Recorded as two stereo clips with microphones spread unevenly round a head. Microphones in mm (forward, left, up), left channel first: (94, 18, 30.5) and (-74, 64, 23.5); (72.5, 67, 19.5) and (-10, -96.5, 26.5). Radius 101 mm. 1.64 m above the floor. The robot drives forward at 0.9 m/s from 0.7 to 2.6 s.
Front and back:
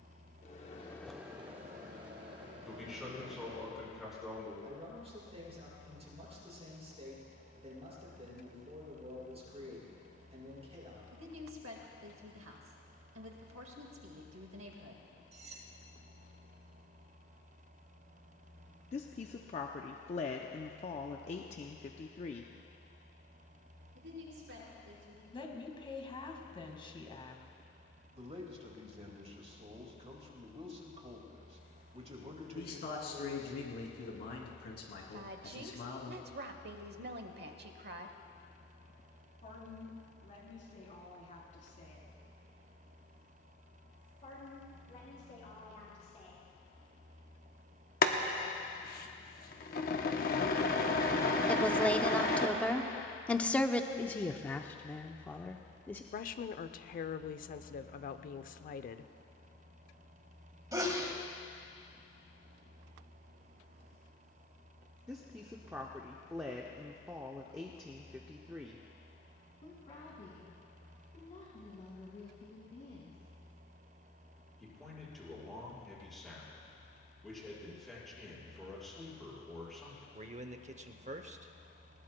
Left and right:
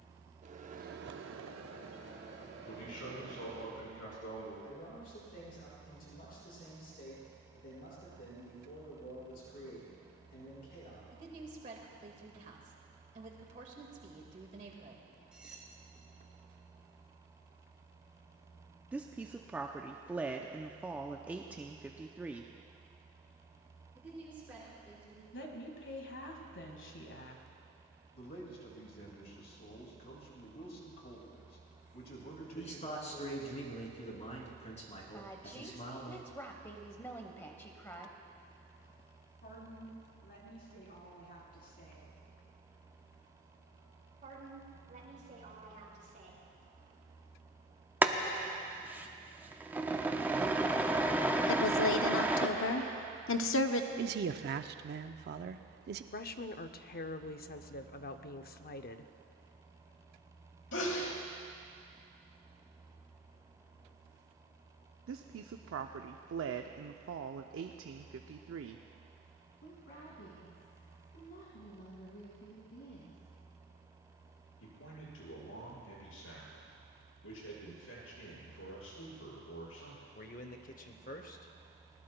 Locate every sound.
0.4 s a microwave: 70° right, 0.7 m; by 3.7 s 160° right, 1.6 m
2.7 s a man speaking: 75° left, 4.5 m
4.6 s a man speaking: 110° left, 5.5 m
11.1 s a woman speaking: 170° right, 1.8 m
15.3 s cutlery clinking: 160° left, 1.8 m
18.9 s a woman speaking: 45° right, 0.5 m
23.9 s a woman speaking: 160° left, 5 m
25.3 s a woman speaking: 45° left, 1.9 m
28.1 s a man speaking: 110° left, 2 m
32.5 s a man speaking: 10° left, 3 m
35.1 s a woman speaking: 140° left, 1.1 m
39.4 s a woman speaking: 30° left, 4 m
44.2 s a woman speaking: 70° right, 5.5 m
48.0 s boiling: 40° right, 0.8 m
51.5 s a woman speaking: 65° left, 0.7 m
54.0 s a man speaking: 95° right, 0.6 m
56.1 s a woman speaking: 25° left, 0.7 m
60.7 s a sneeze: 95° left, 1.8 m
65.1 s a woman speaking: 115° right, 0.5 m
69.6 s a woman speaking: 35° left, 2.5 m
74.6 s a man speaking: 75° left, 5.5 m
80.2 s a man speaking: 115° left, 0.9 m